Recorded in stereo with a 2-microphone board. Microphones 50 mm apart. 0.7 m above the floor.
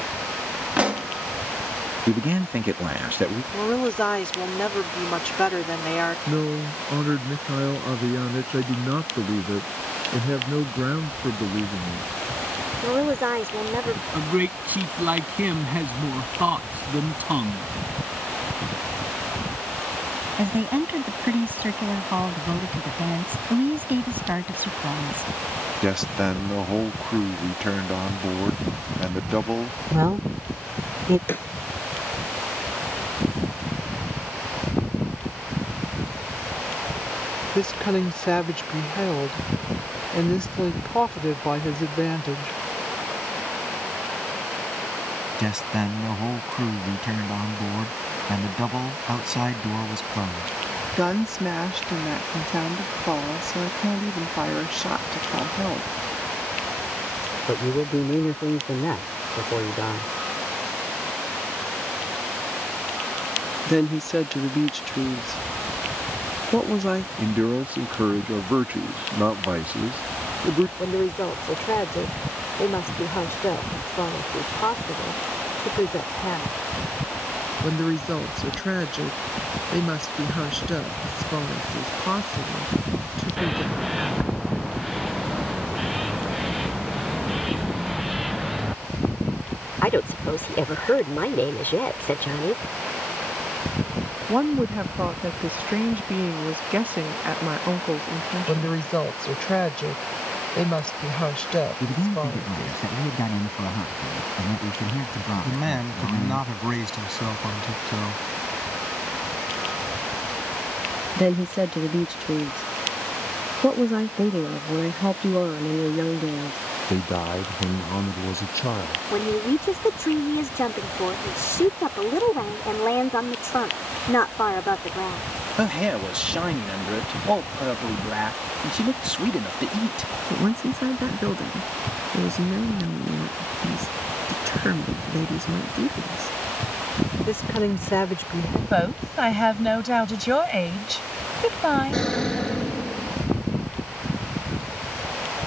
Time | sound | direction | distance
0.8 | a pop | 25° right (ahead or behind) | ?
2.1 | a man speaking | 40° right (ahead or behind) | ?
3.5 | a woman speaking | 25° left (ahead or behind) | ?
6.3 | a man speaking | 40° right (ahead or behind) | ?
12.8 | a woman speaking | 50° right (ahead or behind) | ?
14.1 | a man speaking | 35° right (ahead or behind) | ?
20.4 | a woman speaking | 40° right (ahead or behind) | ?
25.8 | a man speaking | 10° right (ahead or behind) | ?
29.9 | a woman speaking | 70° right (ahead or behind) | ?
31.3 | a snare drum | 45° left (ahead or behind) | ?
37.5 | a woman speaking | 20° left (ahead or behind) | ?
45.4 | a man speaking | 15° right (ahead or behind) | ?
51.0 | a woman speaking | 10° right (ahead or behind) | ?
57.5 | a man speaking | 30° left (ahead or behind) | ?
63.7 | a woman speaking | 5° left (ahead or behind) | ?
67.2 | a man speaking | 30° right (ahead or behind) | ?
70.8 | a woman speaking | 65° left (ahead or behind) | ?
77.6 | a woman speaking | 5° right (ahead or behind) | ?
83.4 | a bird | centre (ahead or behind) | ?
89.8 | a woman speaking | 40° left (ahead or behind) | ?
94.3 | a woman speaking | 35° right (ahead or behind) | ?
98.5 | a woman speaking | 20° left (ahead or behind) | ?
101.8 | a man speaking | 80° left | ?
105.4 | a man speaking | 10° right (ahead or behind) | ?
111.2 | a woman speaking | 20° right (ahead or behind) | ?
116.9 | a man speaking | 90° left | ?
119.1 | a woman speaking | 70° left (ahead or behind) | ?
125.6 | a man speaking | 20° right (ahead or behind) | ?
130.3 | a woman speaking | 75° right (ahead or behind) | ?
137.3 | a woman speaking | 55° left (ahead or behind) | ?
138.7 | a woman speaking | centre (ahead or behind) | ?
141.9 | an explosion | 15° left (ahead or behind) | ?